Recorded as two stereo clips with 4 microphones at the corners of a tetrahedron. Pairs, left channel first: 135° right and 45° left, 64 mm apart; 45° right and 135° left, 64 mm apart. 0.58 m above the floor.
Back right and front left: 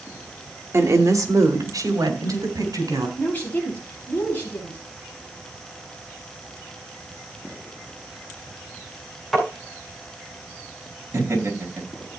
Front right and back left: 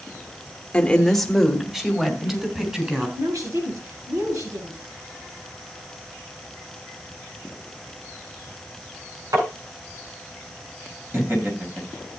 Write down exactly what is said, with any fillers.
And in this mood, she went into the picture gallery. No, she didn't. Really, she didn't.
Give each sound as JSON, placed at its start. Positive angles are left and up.
{"t": 0.7, "sound": "a woman speaking", "azimuth_deg": 20, "distance_m": 1.4}
{"t": 3.2, "sound": "a woman speaking", "azimuth_deg": 160, "distance_m": 6.0}
{"t": 9.3, "sound": "tapping", "azimuth_deg": 140, "distance_m": 7.5}
{"t": 11.1, "sound": "laughter", "azimuth_deg": 90, "distance_m": 4.0}